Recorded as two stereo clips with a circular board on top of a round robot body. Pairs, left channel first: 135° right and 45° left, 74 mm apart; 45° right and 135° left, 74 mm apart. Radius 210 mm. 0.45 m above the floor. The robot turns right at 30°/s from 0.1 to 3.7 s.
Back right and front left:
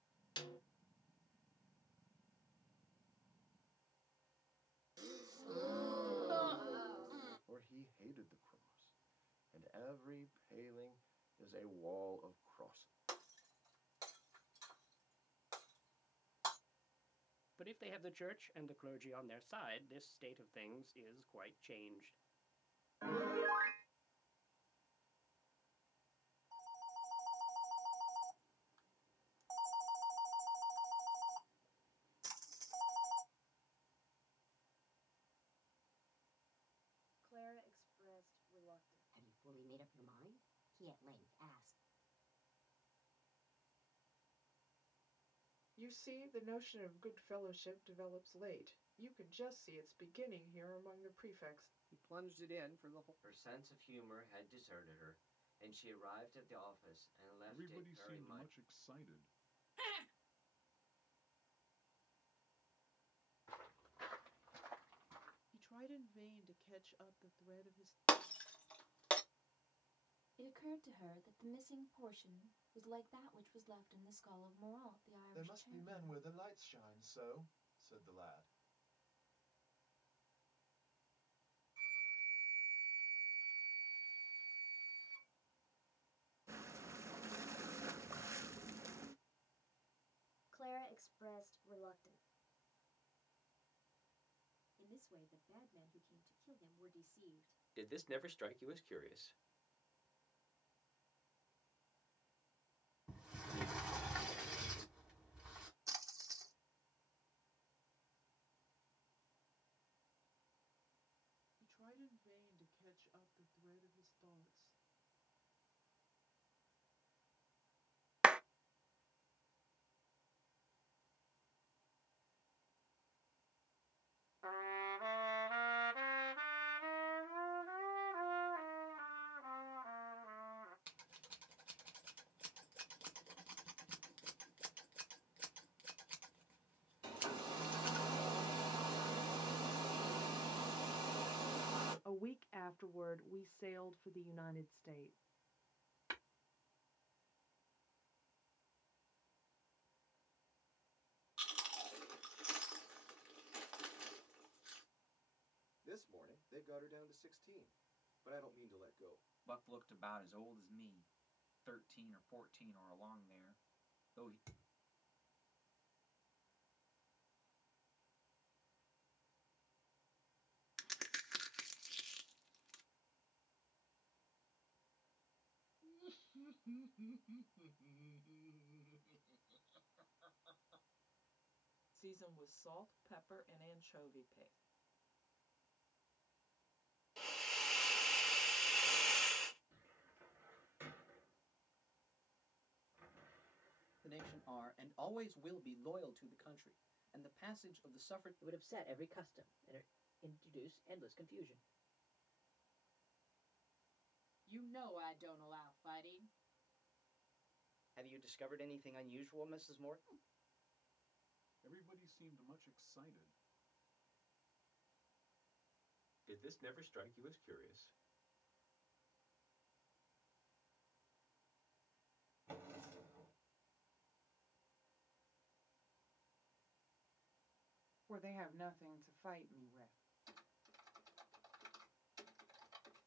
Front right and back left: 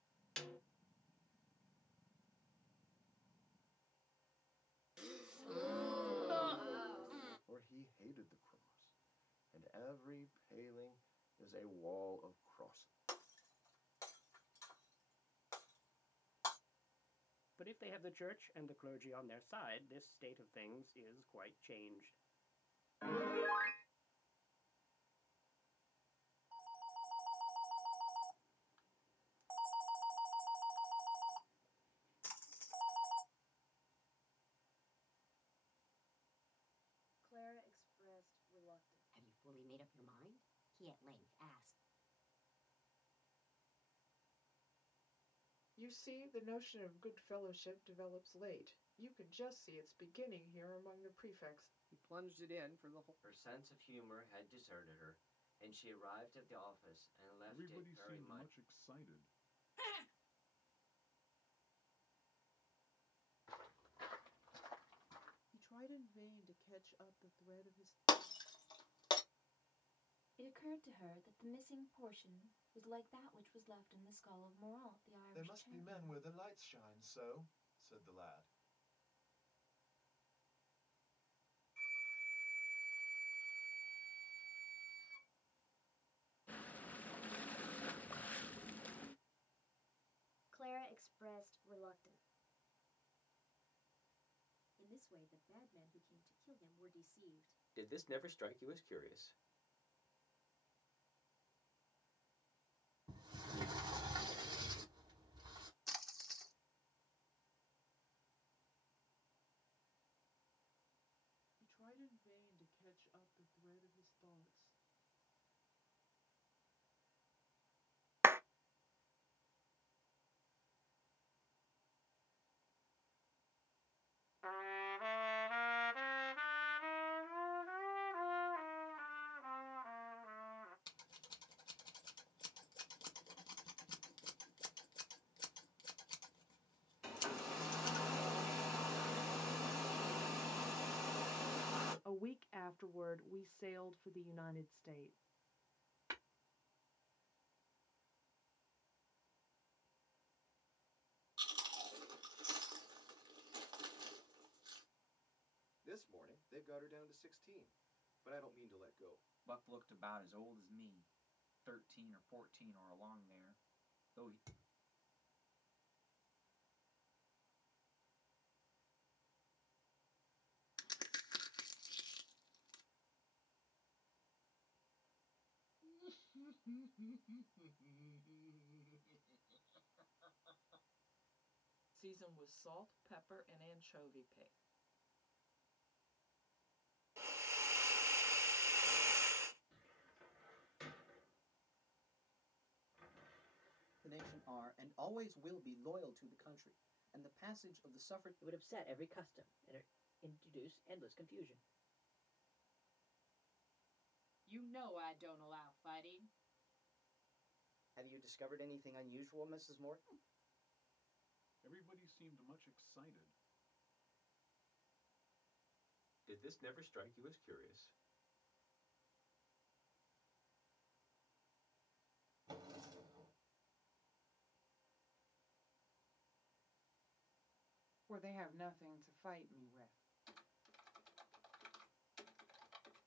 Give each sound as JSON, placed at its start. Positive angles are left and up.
{"t": 0.4, "sound": "a snare drum", "azimuth_deg": -125, "distance_m": 0.6}
{"t": 5.0, "sound": "a gasp", "azimuth_deg": 55, "distance_m": 0.8}
{"t": 7.5, "sound": "a man speaking", "azimuth_deg": -10, "distance_m": 1.0}
{"t": 13.1, "sound": "breaking glass", "azimuth_deg": 5, "distance_m": 1.8}
{"t": 17.6, "sound": "a man speaking", "azimuth_deg": -55, "distance_m": 0.8}
{"t": 23.0, "sound": "a piano", "azimuth_deg": 10, "distance_m": 0.9}
{"t": 26.5, "sound": "a phone ringing", "azimuth_deg": 70, "distance_m": 1.0}
{"t": 32.2, "sound": "a splash", "azimuth_deg": 15, "distance_m": 1.3}
{"t": 37.2, "sound": "a woman speaking", "azimuth_deg": -10, "distance_m": 2.5}
{"t": 39.1, "sound": "a woman speaking", "azimuth_deg": 40, "distance_m": 1.4}
{"t": 45.8, "sound": "a woman speaking", "azimuth_deg": -5, "distance_m": 1.8}
{"t": 51.9, "sound": "a man speaking", "azimuth_deg": 85, "distance_m": 0.8}
{"t": 53.2, "sound": "a man speaking", "azimuth_deg": 10, "distance_m": 2.0}
{"t": 57.5, "sound": "a man speaking", "azimuth_deg": -35, "distance_m": 0.8}
{"t": 59.8, "sound": "laughter", "azimuth_deg": -20, "distance_m": 1.6}
{"t": 63.5, "sound": "footsteps", "azimuth_deg": -80, "distance_m": 0.8}
{"t": 65.5, "sound": "a woman speaking", "azimuth_deg": -40, "distance_m": 1.0}
{"t": 68.1, "sound": "breaking glass", "azimuth_deg": -60, "distance_m": 0.6}
{"t": 70.4, "sound": "a woman speaking", "azimuth_deg": 20, "distance_m": 2.0}
{"t": 75.3, "sound": "a man speaking", "azimuth_deg": 40, "distance_m": 2.5}
{"t": 81.8, "sound": "a flute", "azimuth_deg": 35, "distance_m": 0.8}
{"t": 86.5, "sound": "breathing", "azimuth_deg": 15, "distance_m": 0.6}
{"t": 90.5, "sound": "a woman speaking", "azimuth_deg": -110, "distance_m": 1.2}
{"t": 94.8, "sound": "a woman speaking", "azimuth_deg": -5, "distance_m": 2.0}
{"t": 97.8, "sound": "a man speaking", "azimuth_deg": -50, "distance_m": 1.2}
{"t": 103.1, "sound": "a sliding door", "azimuth_deg": 125, "distance_m": 0.7}
{"t": 105.9, "sound": "a splash", "azimuth_deg": 45, "distance_m": 1.4}
{"t": 111.6, "sound": "a woman speaking", "azimuth_deg": 10, "distance_m": 2.0}
{"t": 118.2, "sound": "a clap", "azimuth_deg": 110, "distance_m": 0.5}
{"t": 124.4, "sound": "a trumpet", "azimuth_deg": 45, "distance_m": 1.2}
{"t": 130.9, "sound": "scissors", "azimuth_deg": -25, "distance_m": 0.6}
{"t": 137.0, "sound": "a hair dryer", "azimuth_deg": 45, "distance_m": 1.2}
{"t": 142.1, "sound": "a woman speaking", "azimuth_deg": -100, "distance_m": 0.7}
{"t": 146.1, "sound": "tapping", "azimuth_deg": 85, "distance_m": 0.5}
{"t": 151.4, "sound": "chewing", "azimuth_deg": 120, "distance_m": 0.6}
{"t": 155.8, "sound": "a man speaking", "azimuth_deg": 40, "distance_m": 2.0}
{"t": 159.5, "sound": "a man speaking", "azimuth_deg": 165, "distance_m": 1.3}
{"t": 164.5, "sound": "a thud", "azimuth_deg": 95, "distance_m": 0.7}
{"t": 170.8, "sound": "a crack", "azimuth_deg": -45, "distance_m": 0.7}
{"t": 175.8, "sound": "laughter", "azimuth_deg": -30, "distance_m": 1.5}
{"t": 181.9, "sound": "a woman speaking", "azimuth_deg": -105, "distance_m": 1.5}
{"t": 187.2, "sound": "a hiss", "azimuth_deg": 145, "distance_m": 0.8}
{"t": 189.7, "sound": "a cupboard door", "azimuth_deg": 40, "distance_m": 1.4}
{"t": 194.0, "sound": "a man speaking", "azimuth_deg": 120, "distance_m": 1.4}
{"t": 198.4, "sound": "a man speaking", "azimuth_deg": 15, "distance_m": 1.8}
{"t": 204.5, "sound": "a woman speaking", "azimuth_deg": 45, "distance_m": 2.0}
{"t": 208.0, "sound": "a man speaking", "azimuth_deg": 120, "distance_m": 1.1}
{"t": 210.1, "sound": "a cat meowing", "azimuth_deg": 30, "distance_m": 1.6}
{"t": 211.6, "sound": "a man speaking", "azimuth_deg": 20, "distance_m": 1.2}
{"t": 216.3, "sound": "a man speaking", "azimuth_deg": 0, "distance_m": 2.0}
{"t": 222.5, "sound": "a drawer", "azimuth_deg": 105, "distance_m": 0.9}
{"t": 228.1, "sound": "a woman speaking", "azimuth_deg": 75, "distance_m": 1.5}
{"t": 230.3, "sound": "typing on a keyboard", "azimuth_deg": 40, "distance_m": 2.0}